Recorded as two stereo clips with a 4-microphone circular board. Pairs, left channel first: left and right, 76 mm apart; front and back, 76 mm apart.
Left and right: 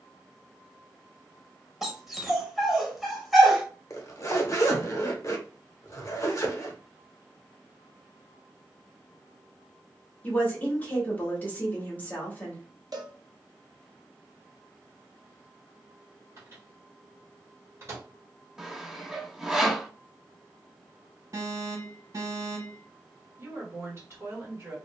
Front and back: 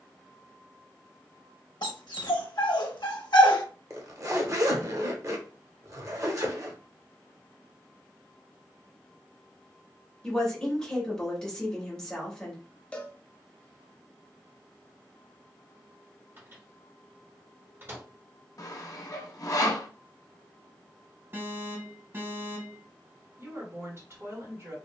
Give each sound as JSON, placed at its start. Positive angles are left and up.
{"t": 1.8, "sound": "a dog barking", "azimuth_deg": -5, "distance_m": 0.7}
{"t": 3.9, "sound": "a zipper", "azimuth_deg": 135, "distance_m": 0.6}
{"t": 10.2, "sound": "a woman speaking", "azimuth_deg": 70, "distance_m": 1.0}
{"t": 12.9, "sound": "a cowbell", "azimuth_deg": -70, "distance_m": 0.6}
{"t": 16.4, "sound": "a microwave", "azimuth_deg": -130, "distance_m": 1.4}
{"t": 18.6, "sound": "sawing", "azimuth_deg": -10, "distance_m": 0.5}
{"t": 21.3, "sound": "an alarm", "azimuth_deg": -125, "distance_m": 1.5}
{"t": 23.4, "sound": "a woman speaking", "azimuth_deg": -135, "distance_m": 1.8}